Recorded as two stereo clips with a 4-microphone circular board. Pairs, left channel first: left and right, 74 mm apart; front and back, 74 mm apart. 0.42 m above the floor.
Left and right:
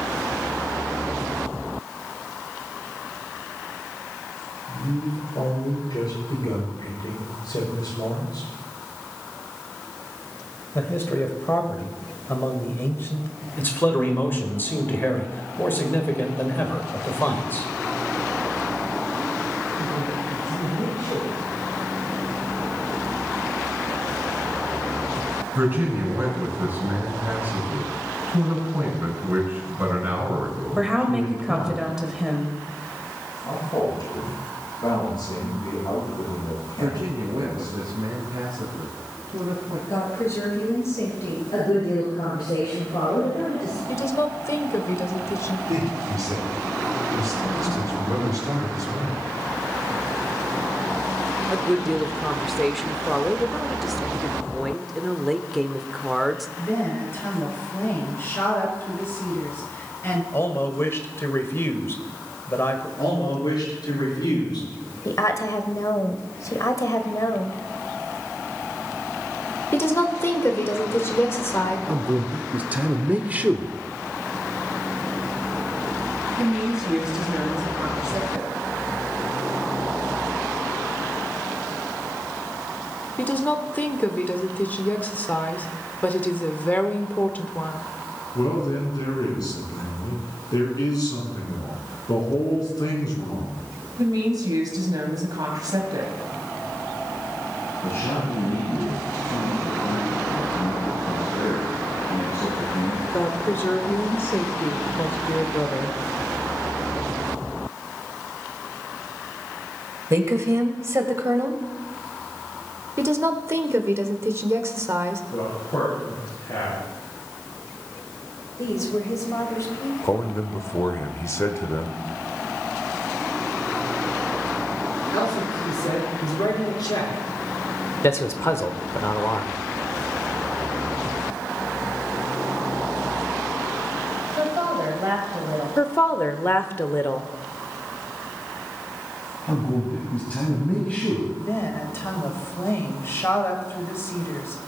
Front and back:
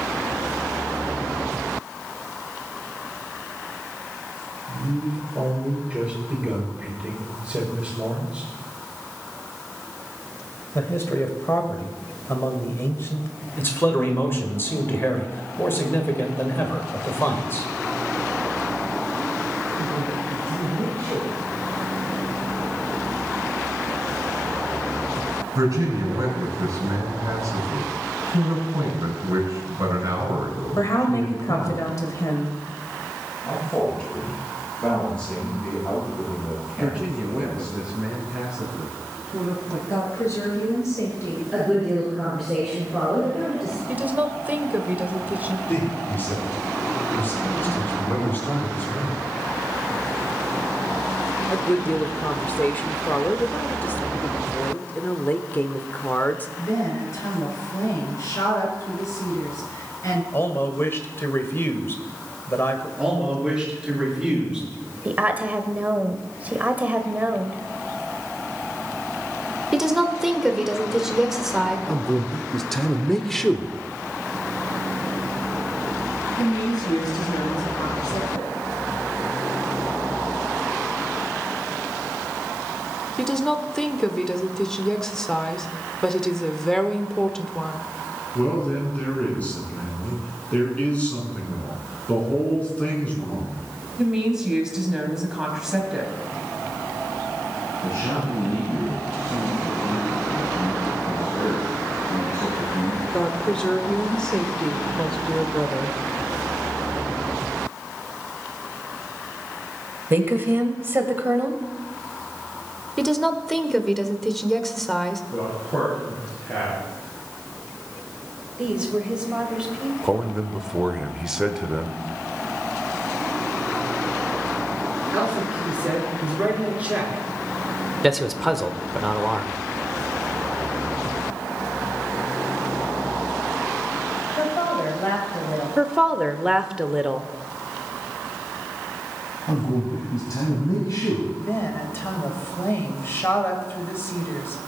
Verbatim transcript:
We've only just begun painting, said Miss Lawrence. The history of property among the ancient... Its fluttering motion seemed to Harry more significant than ever at defiance. Virginia went with this man passively to an appointment which, but an hour ago... For how make a confidant of him? I'll falter, balancing the outwitting of... Virginia went with this man passively. God preserve you in safety. A good deal of conversation followed. He does not think of it as a kitchen. Think, he said. There's some distance from where we started this morning. A good deal of conversation followed about a decided point in a late game of cards. Then a tongue of flame shot up through the cedars, and Alma wished to refuse, but I Alma wished to refuse. He ought to have known. She ought to have known. He does not think of it as a teaching exercise. I'm going this time to make sure. The means used is known as a opposite. He does not think of it as a teaching exercise, but it is a very important one. Well, then there is, said Langley. There is something wrong. The whole thing's wrong. The means used is known as a contraceptive. But shall we God preserve you in safety, most dear brother. Think of him, said the colonel. He does not think of it as a teaching exercise. The curtain had. These were his mother's people. Calling them before him, he said to them, Alfred, he said, he's writing a check. Bessie was puzzled, but not alarmed. Laughed a little. Her father laughed a little. I'm going to this time to make sure. Then a tongue of flame shot up through the cedars,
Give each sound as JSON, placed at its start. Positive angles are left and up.
{"t": 4.7, "sound": "a man speaking", "azimuth_deg": 100, "distance_m": 7.0}
{"t": 10.8, "sound": "a man speaking", "azimuth_deg": 45, "distance_m": 1.6}
{"t": 13.6, "sound": "a man speaking", "azimuth_deg": 40, "distance_m": 2.0}
{"t": 19.7, "sound": "a man speaking", "azimuth_deg": 60, "distance_m": 5.5}
{"t": 25.6, "sound": "a man speaking", "azimuth_deg": -150, "distance_m": 5.0}
{"t": 30.8, "sound": "a woman speaking", "azimuth_deg": -10, "distance_m": 2.0}
{"t": 33.4, "sound": "a man speaking", "azimuth_deg": 75, "distance_m": 8.0}
{"t": 36.8, "sound": "a man speaking", "azimuth_deg": -105, "distance_m": 4.0}
{"t": 39.9, "sound": "a woman speaking", "azimuth_deg": 45, "distance_m": 7.0}
{"t": 41.5, "sound": "a woman speaking", "azimuth_deg": 90, "distance_m": 5.5}
{"t": 43.9, "sound": "a woman speaking", "azimuth_deg": 120, "distance_m": 1.4}
{"t": 45.7, "sound": "a man speaking", "azimuth_deg": -60, "distance_m": 6.5}
{"t": 51.5, "sound": "a woman speaking", "azimuth_deg": 0, "distance_m": 0.8}
{"t": 56.6, "sound": "a woman speaking", "azimuth_deg": 40, "distance_m": 5.5}
{"t": 60.3, "sound": "a man speaking", "azimuth_deg": 45, "distance_m": 1.5}
{"t": 63.0, "sound": "a man speaking", "azimuth_deg": 95, "distance_m": 7.0}
{"t": 65.0, "sound": "a woman speaking", "azimuth_deg": 115, "distance_m": 1.4}
{"t": 69.7, "sound": "a woman speaking", "azimuth_deg": 100, "distance_m": 1.6}
{"t": 71.9, "sound": "a man speaking", "azimuth_deg": -80, "distance_m": 0.8}
{"t": 76.4, "sound": "a woman speaking", "azimuth_deg": -10, "distance_m": 4.5}
{"t": 83.2, "sound": "a woman speaking", "azimuth_deg": 70, "distance_m": 1.0}
{"t": 88.3, "sound": "a man speaking", "azimuth_deg": 70, "distance_m": 4.5}
{"t": 94.0, "sound": "a woman speaking", "azimuth_deg": -100, "distance_m": 2.5}
{"t": 97.8, "sound": "a man speaking", "azimuth_deg": 45, "distance_m": 6.5}
{"t": 103.1, "sound": "a woman speaking", "azimuth_deg": 70, "distance_m": 0.9}
{"t": 110.1, "sound": "a woman speaking", "azimuth_deg": -130, "distance_m": 1.5}
{"t": 113.0, "sound": "a woman speaking", "azimuth_deg": -85, "distance_m": 1.2}
{"t": 115.3, "sound": "a man speaking", "azimuth_deg": 70, "distance_m": 6.0}
{"t": 118.6, "sound": "a woman speaking", "azimuth_deg": 110, "distance_m": 2.0}
{"t": 120.0, "sound": "a man speaking", "azimuth_deg": 100, "distance_m": 1.1}
{"t": 125.1, "sound": "a man speaking", "azimuth_deg": 110, "distance_m": 6.0}
{"t": 128.0, "sound": "a man speaking", "azimuth_deg": 90, "distance_m": 0.9}
{"t": 134.4, "sound": "a woman speaking", "azimuth_deg": -50, "distance_m": 2.5}
{"t": 135.8, "sound": "a woman speaking", "azimuth_deg": 110, "distance_m": 0.8}
{"t": 139.5, "sound": "a man speaking", "azimuth_deg": 25, "distance_m": 2.5}
{"t": 141.4, "sound": "a woman speaking", "azimuth_deg": 45, "distance_m": 2.5}